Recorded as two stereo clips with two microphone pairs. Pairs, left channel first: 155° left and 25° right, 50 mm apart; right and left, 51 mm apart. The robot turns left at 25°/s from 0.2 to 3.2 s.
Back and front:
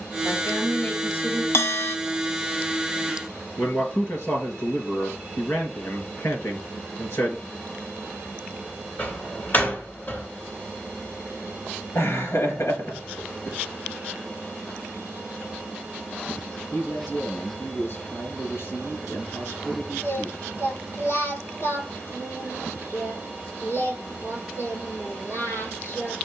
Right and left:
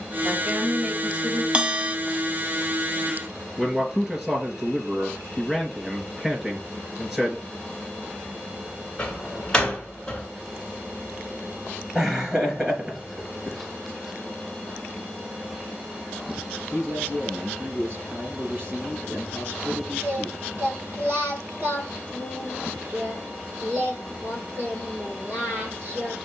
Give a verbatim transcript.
Again, making sure. When Wakuta saw his deliverer, he ran to him, panting, and said, He's a woman who is kindly received and hospitable too.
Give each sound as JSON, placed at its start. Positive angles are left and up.
{"t": 0.2, "sound": "a woman speaking", "azimuth_deg": 165, "distance_m": 1.3}
{"t": 1.5, "sound": "a bell", "azimuth_deg": 150, "distance_m": 0.6}
{"t": 3.6, "sound": "a man speaking", "azimuth_deg": 170, "distance_m": 4.0}
{"t": 9.0, "sound": "a door slam", "azimuth_deg": -165, "distance_m": 1.7}
{"t": 11.9, "sound": "laughter", "azimuth_deg": 165, "distance_m": 4.0}
{"t": 16.7, "sound": "a man speaking", "azimuth_deg": 135, "distance_m": 4.0}
{"t": 20.0, "sound": "singing", "azimuth_deg": 140, "distance_m": 3.0}